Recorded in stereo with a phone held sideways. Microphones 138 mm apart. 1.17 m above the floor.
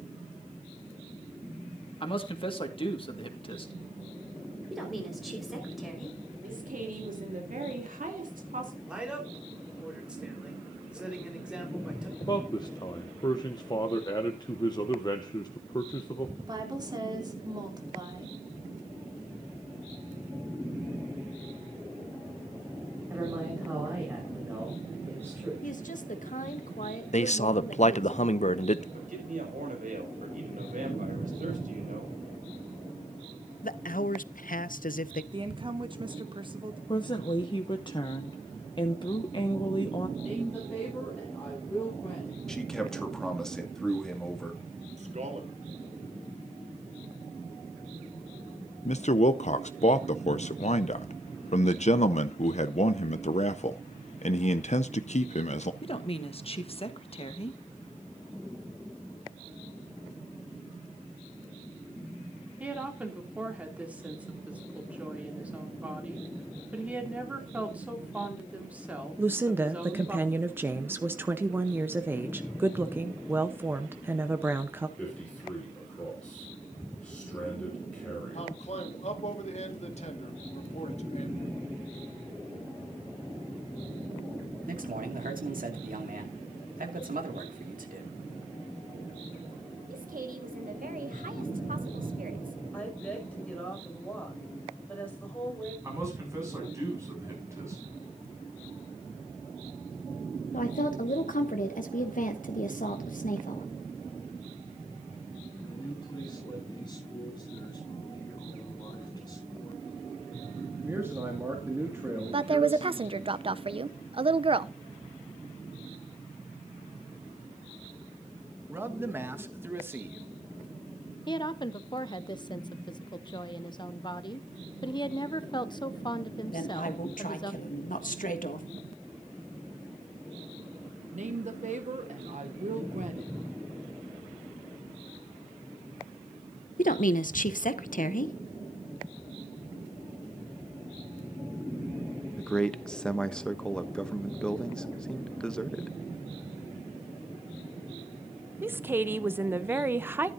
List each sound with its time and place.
2.0 s a man speaking: 40° left (ahead or behind), 1.7 m
4.7 s a woman speaking: centre (ahead or behind), 5 m
6.4 s a woman speaking: 70° right (ahead or behind), 2.5 m
8.9 s a man speaking: 5° right (ahead or behind), 4 m
12.2 s a man speaking: 30° left (ahead or behind), 0.8 m
16.4 s a woman speaking: 30° right (ahead or behind), 3.5 m
23.1 s a man speaking: 15° right (ahead or behind), 5 m
25.6 s a woman speaking: 70° left (ahead or behind), 1.5 m
27.1 s a man speaking: 55° left (ahead or behind), 0.6 m
28.9 s a man speaking: 70° right (ahead or behind), 6 m
33.6 s a man speaking: 80° left, 0.5 m
35.3 s a woman speaking: 35° right (ahead or behind), 1.3 m
36.9 s a woman speaking: 35° left (ahead or behind), 0.8 m
40.2 s a woman speaking: 15° left (ahead or behind), 7.5 m
42.5 s a man speaking: 5° left (ahead or behind), 2 m
45.0 s a man speaking: 55° right (ahead or behind), 3.5 m
48.9 s a man speaking: 55° left (ahead or behind), 0.5 m
55.8 s a woman speaking: 45° left (ahead or behind), 1.3 m
62.6 s a woman speaking: 10° right (ahead or behind), 2.5 m
69.2 s a woman speaking: 15° right (ahead or behind), 0.8 m
75.0 s a man speaking: 10° left (ahead or behind), 5 m
78.3 s a man speaking: 55° left (ahead or behind), 2.5 m
84.7 s a man speaking: 90° right, 2 m
89.9 s a woman speaking: 85° right, 1.8 m
92.7 s a woman speaking: 10° left (ahead or behind), 6 m
95.8 s a man speaking: 20° right (ahead or behind), 7.5 m
100.5 s a woman speaking: 75° left (ahead or behind), 0.9 m
105.6 s a man speaking: 30° left (ahead or behind), 8.5 m
110.8 s a man speaking: 15° right (ahead or behind), 2 m
112.3 s a woman speaking: 40° right (ahead or behind), 0.5 m
118.7 s a man speaking: 15° right (ahead or behind), 1.4 m
121.3 s a woman speaking: 35° left (ahead or behind), 0.6 m
126.5 s a woman speaking: 75° left (ahead or behind), 1.5 m
131.1 s a woman speaking: 60° right (ahead or behind), 0.8 m
136.8 s a woman speaking: 75° left (ahead or behind), 0.8 m
142.4 s a man speaking: 5° left (ahead or behind), 0.8 m
148.6 s a woman speaking: 15° right (ahead or behind), 0.7 m